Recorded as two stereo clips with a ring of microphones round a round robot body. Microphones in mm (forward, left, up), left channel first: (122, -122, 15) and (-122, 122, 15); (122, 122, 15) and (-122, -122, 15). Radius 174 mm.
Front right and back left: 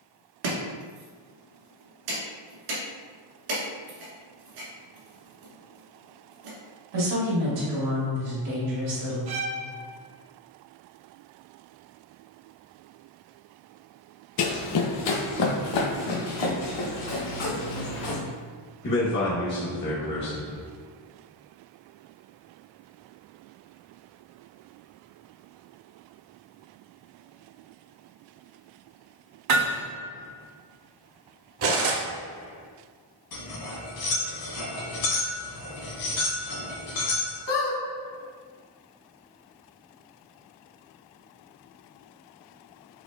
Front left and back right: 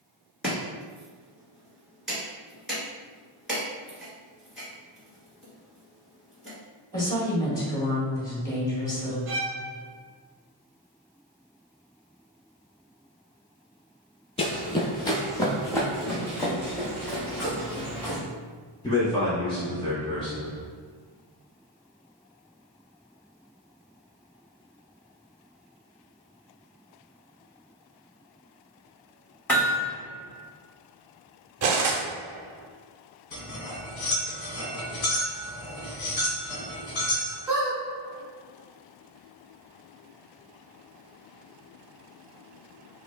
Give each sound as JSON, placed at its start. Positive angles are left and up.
{"t": 0.4, "sound": "chopping", "azimuth_deg": 135, "distance_m": 1.3}
{"t": 6.9, "sound": "a woman speaking", "azimuth_deg": 125, "distance_m": 1.6}
{"t": 9.3, "sound": "a violin", "azimuth_deg": 165, "distance_m": 0.7}
{"t": 14.4, "sound": "running footsteps", "azimuth_deg": -25, "distance_m": 0.5}
{"t": 18.8, "sound": "a man speaking", "azimuth_deg": -20, "distance_m": 0.9}
{"t": 29.5, "sound": "hammering", "azimuth_deg": 130, "distance_m": 1.5}
{"t": 31.6, "sound": "cutlery clinking", "azimuth_deg": -175, "distance_m": 0.7}
{"t": 33.3, "sound": "cutlery clinking", "azimuth_deg": -10, "distance_m": 1.9}
{"t": 37.5, "sound": "a squeak", "azimuth_deg": -50, "distance_m": 1.4}